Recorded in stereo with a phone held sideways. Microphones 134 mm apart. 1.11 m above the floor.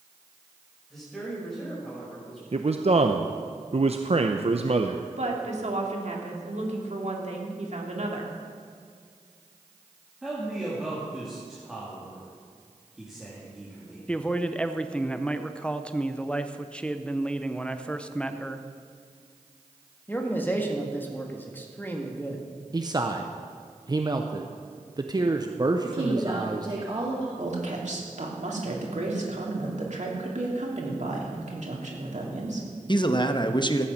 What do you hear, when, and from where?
0.9 s a woman speaking: centre (ahead or behind), 5 m
2.5 s a man speaking: 50° right (ahead or behind), 0.7 m
5.2 s a woman speaking: 60° right (ahead or behind), 2.5 m
10.2 s a man speaking: 5° right (ahead or behind), 2.5 m
14.1 s a man speaking: 5° left (ahead or behind), 0.7 m
20.1 s a man speaking: 15° left (ahead or behind), 1.8 m
22.7 s a man speaking: 30° right (ahead or behind), 0.7 m
25.8 s a woman speaking: 40° right (ahead or behind), 1.8 m
27.4 s a woman speaking: 60° right (ahead or behind), 3 m
32.9 s a man speaking: 35° left (ahead or behind), 0.9 m